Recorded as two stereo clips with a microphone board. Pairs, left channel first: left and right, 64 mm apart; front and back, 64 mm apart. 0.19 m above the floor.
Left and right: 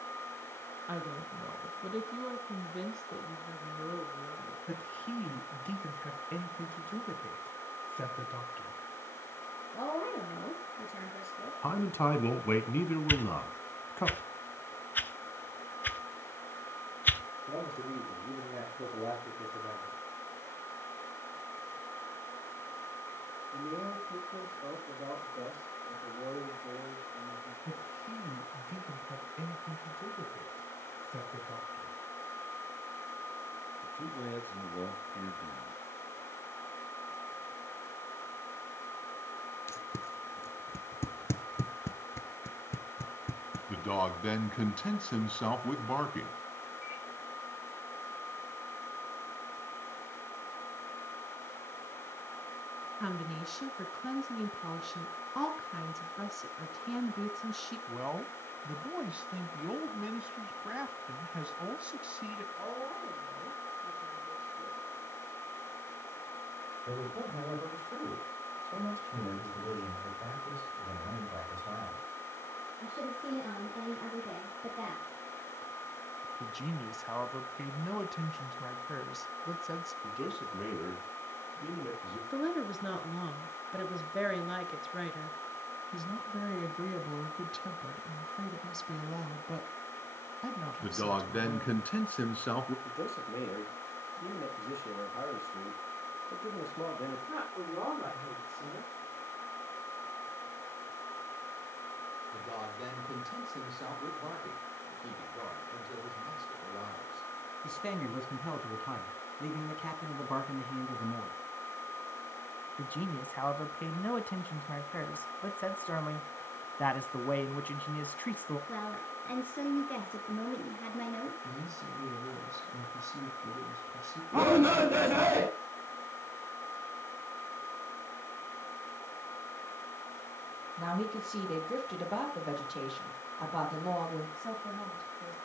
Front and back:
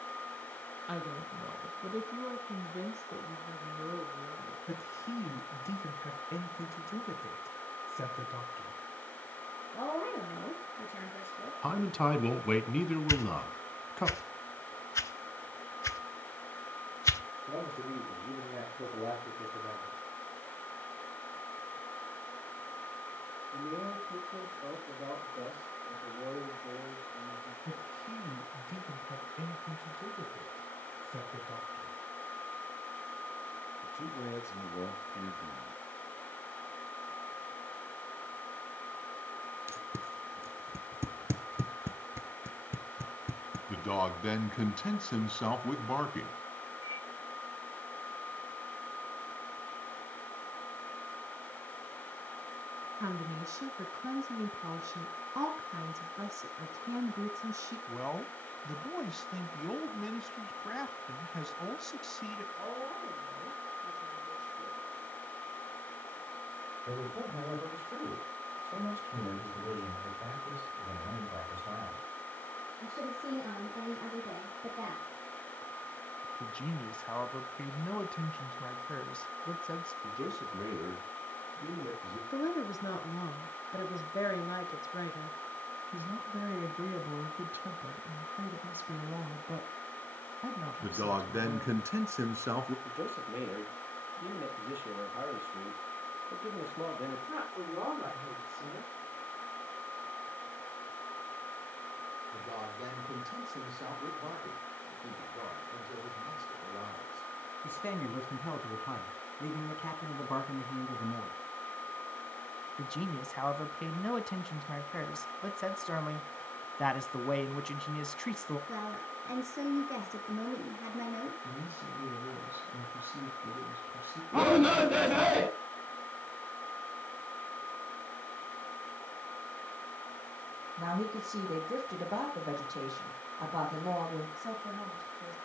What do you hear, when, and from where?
0.9 s a woman speaking: 110° right, 1.3 m; by 4.6 s 145° left, 2 m
4.7 s a man speaking: 30° left, 3 m
9.7 s a woman speaking: 50° left, 3 m
11.6 s a man speaking: 70° left, 1.7 m
13.1 s a whoosh: 35° left, 0.5 m
17.5 s a man speaking: 130° right, 9 m
23.5 s a man speaking: 135° right, 6.5 m
27.6 s a man speaking: 140° right, 4 m
33.8 s a man speaking: 35° left, 2 m
39.7 s tape being pulled: 135° left, 0.8 m
43.7 s a man speaking: 50° left, 1.4 m
46.8 s a microwave: 165° right, 8.5 m
53.0 s a woman speaking: 175° left, 1.7 m
57.9 s a man speaking: 70° right, 1.2 m
62.5 s a woman speaking: 160° right, 7.5 m
66.9 s a man speaking: 130° right, 8 m
72.8 s a woman speaking: 155° right, 5 m
76.4 s a man speaking: 5° left, 1.0 m
80.0 s a man speaking: 165° right, 5 m
82.3 s a woman speaking: 10° right, 2.5 m
85.9 s a woman speaking: 165° left, 1.6 m
90.8 s a man speaking: 150° left, 1.7 m
92.8 s a man speaking: 125° left, 5 m
97.3 s a woman speaking: 140° right, 10 m
102.3 s a man speaking: 175° right, 6 m
107.6 s a man speaking: 30° left, 1.7 m
112.8 s a man speaking: 65° left, 1.1 m
118.7 s a woman speaking: 145° left, 3.5 m
121.4 s a man speaking: 125° right, 6.5 m
124.3 s a shout: 115° right, 1.4 m
130.8 s a woman speaking: 175° right, 6.5 m
134.4 s a woman speaking: 170° left, 7.5 m